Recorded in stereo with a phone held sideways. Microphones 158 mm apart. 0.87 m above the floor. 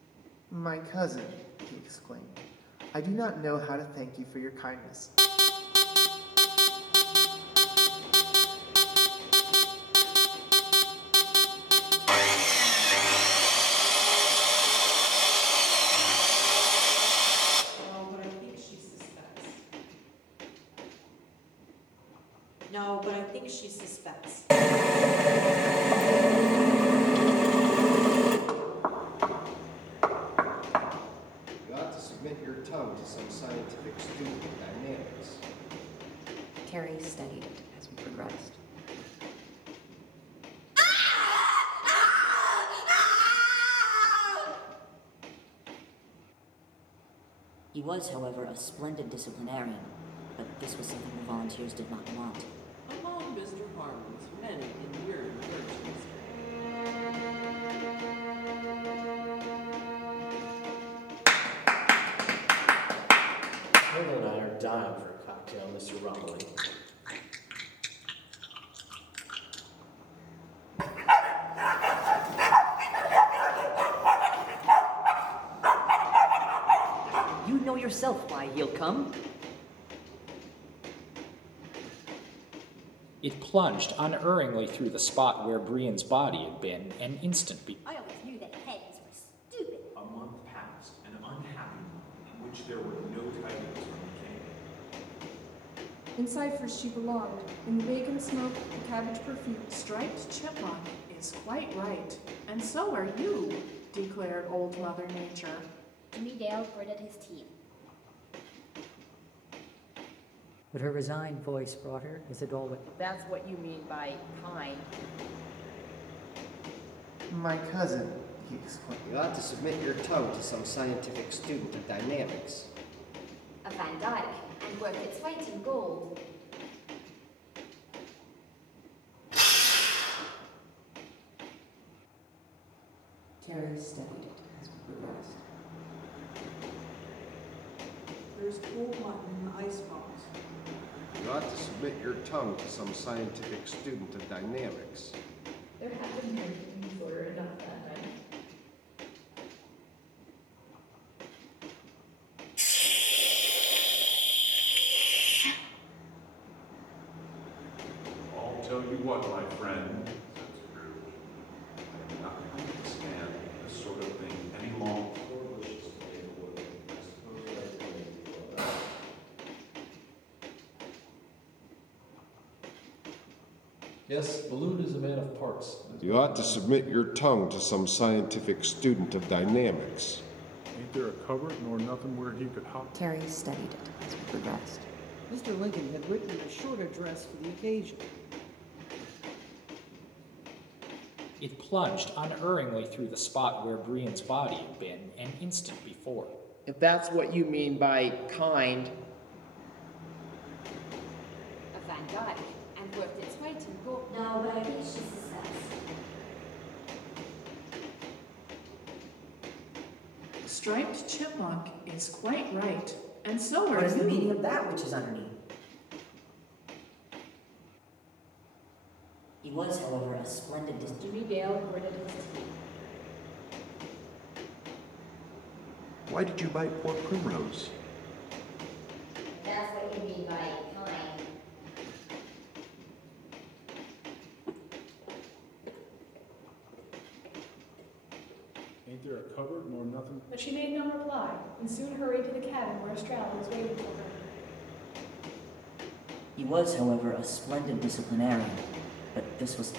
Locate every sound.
0.5 s a man speaking: 25° left (ahead or behind), 0.9 m
5.2 s an alarm: 20° right (ahead or behind), 0.6 m
12.1 s sawing: 5° left (ahead or behind), 1.0 m
17.7 s a woman speaking: 60° left (ahead or behind), 4 m
22.7 s a woman speaking: 45° left (ahead or behind), 2.5 m
24.5 s a drill: centre (ahead or behind), 1.5 m
28.5 s knocking: centre (ahead or behind), 1.7 m
31.6 s a man speaking: 65° left (ahead or behind), 5 m
36.7 s a woman speaking: 5° right (ahead or behind), 1.5 m
40.8 s a scream: 30° right (ahead or behind), 1.1 m
47.7 s a man speaking: 30° right (ahead or behind), 0.8 m
52.9 s a woman speaking: 50° left (ahead or behind), 1.7 m
56.2 s a violin: 20° left (ahead or behind), 5.5 m
61.3 s a clap: 15° right (ahead or behind), 1.2 m
63.9 s a man speaking: 75° left (ahead or behind), 3 m
66.1 s chewing: 5° left (ahead or behind), 1.0 m
70.8 s a dog barking: centre (ahead or behind), 1.7 m
77.4 s a man speaking: 5° right (ahead or behind), 1.0 m
83.2 s a man speaking: 35° right (ahead or behind), 0.6 m
87.8 s a woman speaking: 10° left (ahead or behind), 1.5 m
90.0 s a man speaking: 10° left (ahead or behind), 7 m
96.2 s a woman speaking: 20° right (ahead or behind), 1.4 m
99.7 s a woman speaking: 20° left (ahead or behind), 1.5 m
106.1 s a woman speaking: centre (ahead or behind), 1.0 m
110.7 s a man speaking: 15° left (ahead or behind), 0.5 m
112.9 s a woman speaking: 10° left (ahead or behind), 1.0 m
117.3 s a man speaking: 20° right (ahead or behind), 1.3 m
119.0 s a man speaking: 60° left (ahead or behind), 1.4 m
123.6 s a woman speaking: 10° right (ahead or behind), 4 m
129.3 s a drill: 50° left (ahead or behind), 5 m
133.4 s a woman speaking: 30° right (ahead or behind), 6.5 m
138.3 s a woman speaking: 30° right (ahead or behind), 4 m
141.2 s a man speaking: 10° left (ahead or behind), 1.2 m
145.8 s a woman speaking: 80° left, 3.5 m
152.6 s a hiss: 50° left (ahead or behind), 0.6 m
158.2 s a man speaking: 15° left (ahead or behind), 4.5 m
165.1 s a man speaking: 50° left (ahead or behind), 4.5 m
168.6 s a gunshot: 70° left (ahead or behind), 3.5 m
174.1 s a man speaking: 80° left, 3.5 m
176.0 s a man speaking: 45° left (ahead or behind), 0.5 m
180.8 s a man speaking: 10° right (ahead or behind), 0.6 m
182.9 s a woman speaking: 20° right (ahead or behind), 0.6 m
185.3 s a man speaking: 45° right (ahead or behind), 0.6 m
191.4 s a man speaking: 40° left (ahead or behind), 0.8 m
196.7 s a woman speaking: 60° right (ahead or behind), 0.6 m
201.7 s a woman speaking: 40° left (ahead or behind), 1.7 m
204.1 s a woman speaking: 30° right (ahead or behind), 5 m
210.5 s a woman speaking: 75° left (ahead or behind), 2 m
213.7 s a man speaking: 25° right (ahead or behind), 4.5 m
219.4 s a man speaking: 55° left (ahead or behind), 3 m
221.0 s a woman speaking: 40° right (ahead or behind), 1.3 m
226.1 s a man speaking: 5° right (ahead or behind), 0.8 m
229.3 s a woman speaking: 70° left (ahead or behind), 5.5 m
234.5 s footsteps: 10° left (ahead or behind), 1.4 m; by 238.4 s 80° left, 6 m
238.9 s a man speaking: 50° left (ahead or behind), 1.2 m
240.3 s a woman speaking: 50° left (ahead or behind), 4.5 m
246.4 s a man speaking: 15° right (ahead or behind), 1.2 m